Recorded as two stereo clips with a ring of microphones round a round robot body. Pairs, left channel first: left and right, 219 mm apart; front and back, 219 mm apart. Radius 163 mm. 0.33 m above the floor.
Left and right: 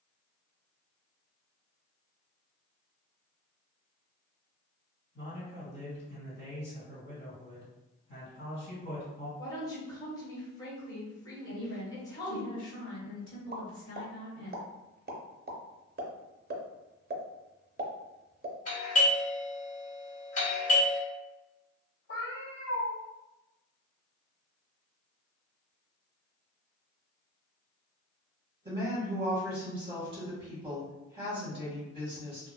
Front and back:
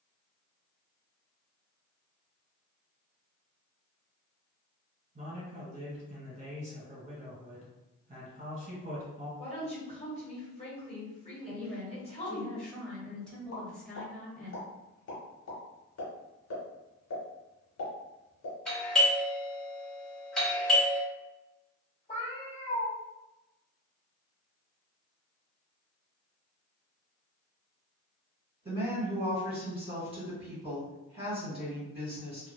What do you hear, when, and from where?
5.2 s a man speaking: 125° left, 1.9 m
9.4 s a woman speaking: 30° left, 1.3 m
11.5 s a woman speaking: 85° left, 1.6 m
13.5 s a pop: 40° right, 0.6 m
18.7 s a doorbell: 85° left, 1.9 m
22.1 s a cat meowing: 65° left, 1.3 m
28.6 s a woman speaking: 140° right, 1.6 m